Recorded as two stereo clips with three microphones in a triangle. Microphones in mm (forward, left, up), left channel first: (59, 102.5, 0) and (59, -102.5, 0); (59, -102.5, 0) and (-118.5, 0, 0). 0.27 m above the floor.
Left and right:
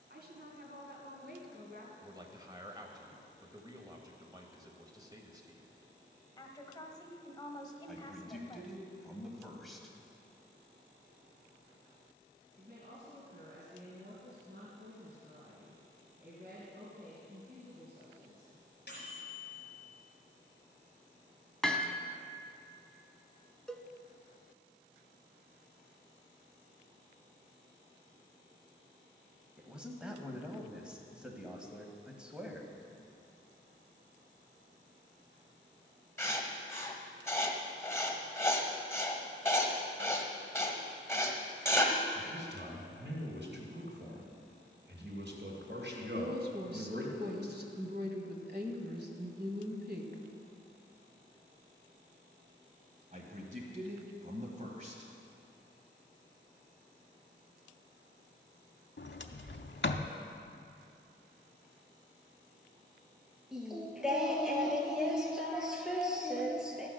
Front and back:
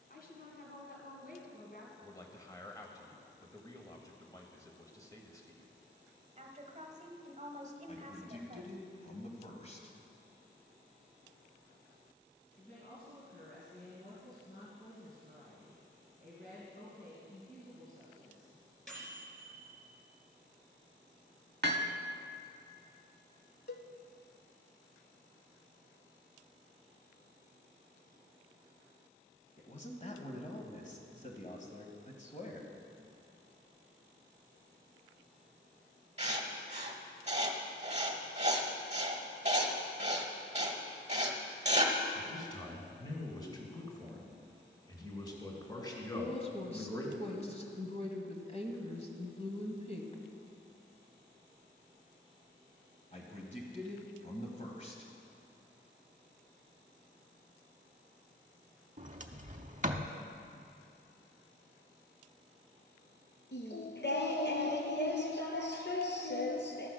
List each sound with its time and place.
0.1 s a woman speaking: 65° right, 2.5 m
2.0 s a man speaking: 70° right, 1.2 m
6.4 s a woman speaking: 145° left, 1.1 m
7.9 s a man speaking: straight ahead, 1.9 m
12.6 s a woman speaking: 60° right, 3 m
18.9 s a microwave: 55° left, 4 m
21.6 s hammering: 175° left, 0.7 m
23.7 s a cowbell: 5° left, 0.6 m
29.6 s a man speaking: 5° right, 1.4 m
36.2 s writing: 155° left, 1.2 m
42.1 s a man speaking: 100° right, 2.5 m
46.1 s a woman speaking: 80° right, 1.5 m
53.1 s a man speaking: 65° right, 1.4 m
59.0 s a sliding door: 105° left, 0.6 m
63.5 s singing: 5° right, 1.3 m